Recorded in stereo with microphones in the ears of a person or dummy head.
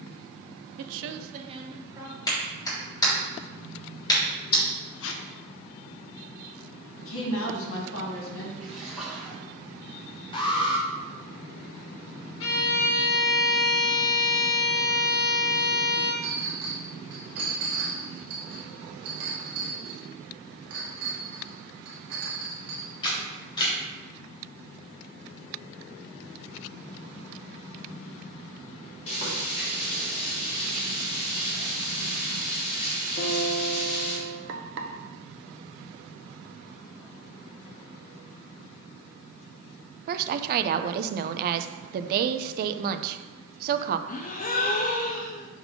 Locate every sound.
0.8 s a woman speaking: 75° right (ahead or behind), 0.7 m; by 2.2 s 10° right (ahead or behind), 1.6 m
2.3 s a clap: 15° left (ahead or behind), 3.5 m
5.0 s tape being pulled: 70° left (ahead or behind), 0.8 m
7.0 s a woman speaking: 75° left (ahead or behind), 2 m
8.6 s a splash: 5° right (ahead or behind), 3.5 m
10.3 s an alarm: 25° left (ahead or behind), 1.1 m
12.4 s a violin: 65° left (ahead or behind), 1.1 m
16.2 s a clink: 70° right (ahead or behind), 1.7 m
23.0 s a camera shutter: 25° left (ahead or behind), 3 m
29.1 s frying: 35° left (ahead or behind), 3.5 m
33.2 s a guitar: 45° left (ahead or behind), 1.5 m
34.5 s frying: 70° right (ahead or behind), 0.9 m
40.1 s a woman speaking: 50° right (ahead or behind), 0.6 m
44.1 s a gasp: 45° left (ahead or behind), 0.6 m